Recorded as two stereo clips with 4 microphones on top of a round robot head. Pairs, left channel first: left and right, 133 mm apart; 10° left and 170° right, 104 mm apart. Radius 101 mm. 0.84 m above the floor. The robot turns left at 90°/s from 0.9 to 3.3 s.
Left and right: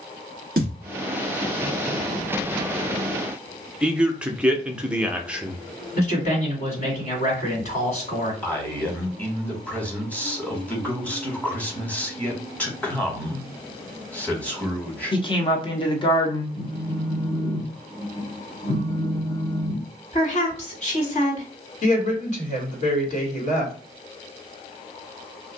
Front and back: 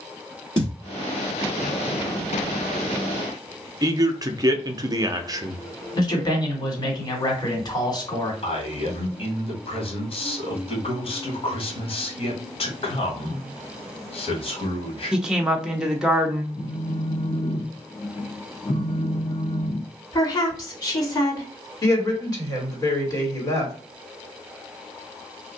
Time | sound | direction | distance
0.6 | a thud | 95° right | 1.2 m
3.8 | a man speaking | 165° right | 0.6 m
6.0 | a man speaking | 60° left | 2 m
8.4 | a man speaking | 15° left | 1.7 m
15.1 | a woman speaking | 110° left | 1.0 m
16.6 | a phone buzzing | 50° left | 1.1 m
20.1 | a woman speaking | 60° left | 2 m
21.8 | a woman speaking | 60° left | 2 m